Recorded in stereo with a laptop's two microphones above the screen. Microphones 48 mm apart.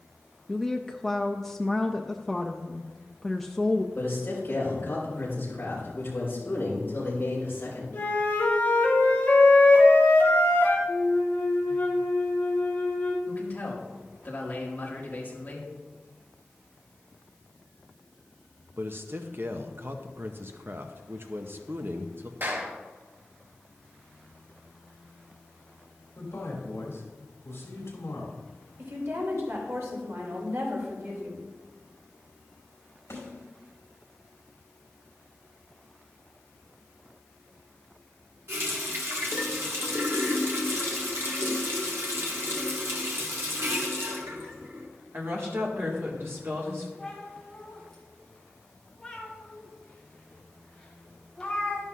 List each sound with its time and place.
0.5 s a woman speaking: 5° left (ahead or behind), 0.6 m
4.0 s a man speaking: 45° left (ahead or behind), 4.5 m
7.9 s a flute: 45° left (ahead or behind), 1.3 m
10.9 s a flute: 45° left (ahead or behind), 1.1 m
13.3 s a man speaking: 40° left (ahead or behind), 1.8 m
18.8 s a man speaking: 50° right (ahead or behind), 0.6 m
22.4 s a clap: 60° right (ahead or behind), 3.5 m
26.1 s a man speaking: 75° left (ahead or behind), 3 m
28.8 s a woman speaking: 80° right, 2.5 m
33.1 s a snare drum: 70° left (ahead or behind), 5 m
38.5 s a running tap: 65° right (ahead or behind), 1.5 m
45.1 s a woman speaking: 55° right (ahead or behind), 1.8 m
47.0 s a cat meowing: 10° left (ahead or behind), 2 m